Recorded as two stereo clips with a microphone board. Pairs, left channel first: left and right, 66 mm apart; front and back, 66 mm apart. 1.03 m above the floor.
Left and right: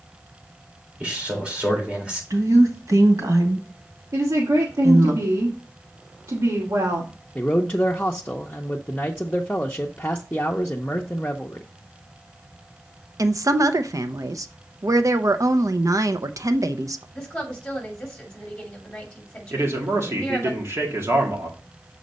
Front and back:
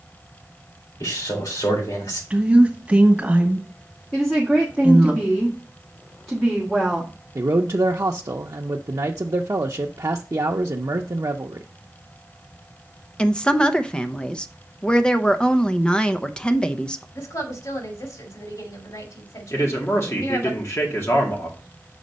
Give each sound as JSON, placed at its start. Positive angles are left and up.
{"t": 1.0, "sound": "a man speaking", "azimuth_deg": -15, "distance_m": 3.5}
{"t": 2.3, "sound": "a woman speaking", "azimuth_deg": -110, "distance_m": 1.9}
{"t": 4.1, "sound": "a woman speaking", "azimuth_deg": -85, "distance_m": 1.5}
{"t": 7.3, "sound": "a man speaking", "azimuth_deg": 160, "distance_m": 0.6}
{"t": 13.2, "sound": "a woman speaking", "azimuth_deg": -75, "distance_m": 0.6}
{"t": 17.1, "sound": "a woman speaking", "azimuth_deg": 15, "distance_m": 2.5}
{"t": 19.5, "sound": "a man speaking", "azimuth_deg": -45, "distance_m": 2.0}